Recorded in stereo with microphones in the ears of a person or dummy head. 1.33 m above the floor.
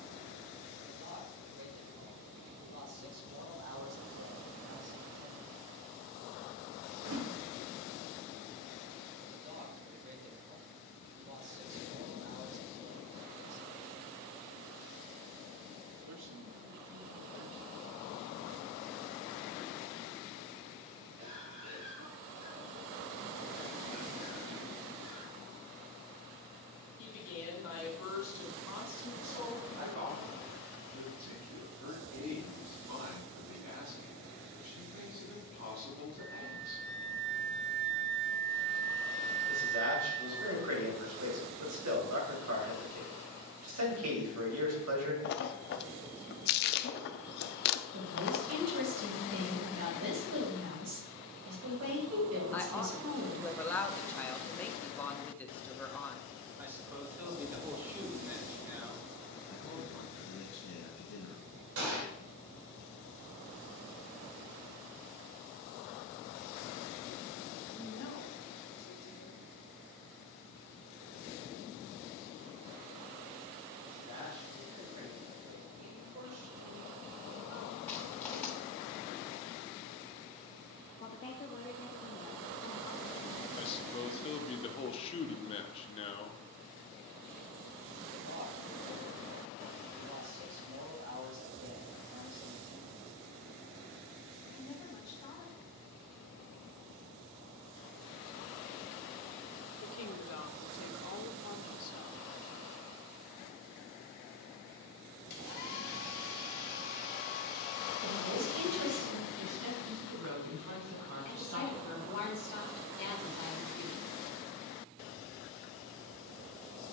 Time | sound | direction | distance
0.8 | a man speaking | 80° right | 3 m
7.0 | a whoosh | 70° right (ahead or behind) | 0.9 m
9.2 | a man speaking | 40° right (ahead or behind) | 1.1 m
16.1 | a man speaking | 70° right (ahead or behind) | 0.7 m
21.2 | a cough | 75° right (ahead or behind) | 2 m
27.0 | a woman speaking | 85° left | 2 m
29.2 | a man speaking | 80° right | 3 m
31.8 | a man speaking | 80° right | 3.5 m
36.2 | a flute | 75° right (ahead or behind) | 3.5 m
39.5 | a man speaking | 85° right | 2.5 m
45.2 | a splash | 50° left (ahead or behind) | 0.5 m
47.9 | a woman speaking | 85° right | 3.5 m
52.5 | a woman speaking | 10° left (ahead or behind) | 0.9 m
56.6 | a man speaking | 10° right (ahead or behind) | 1.7 m
59.5 | a man speaking | 80° left | 1.6 m
61.8 | a gunshot | 75° right (ahead or behind) | 1.2 m
67.6 | a woman speaking | 70° left (ahead or behind) | 1.1 m
73.8 | a man speaking | 25° right (ahead or behind) | 1.7 m
75.8 | a woman speaking | 85° right | 2.5 m
77.9 | crushing | 15° left (ahead or behind) | 2.5 m
81.0 | a woman speaking | 35° left (ahead or behind) | 0.8 m
83.6 | a man speaking | 35° left (ahead or behind) | 0.9 m
88.0 | a man speaking | 75° right (ahead or behind) | 2 m
94.5 | a woman speaking | 55° left (ahead or behind) | 2 m
99.8 | a woman speaking | 75° left (ahead or behind) | 0.8 m
105.3 | a hair dryer | 55° left (ahead or behind) | 2 m
108.0 | a woman speaking | 85° right | 2.5 m
109.4 | a woman speaking | 75° right (ahead or behind) | 2.5 m
111.2 | a woman speaking | 60° left (ahead or behind) | 2.5 m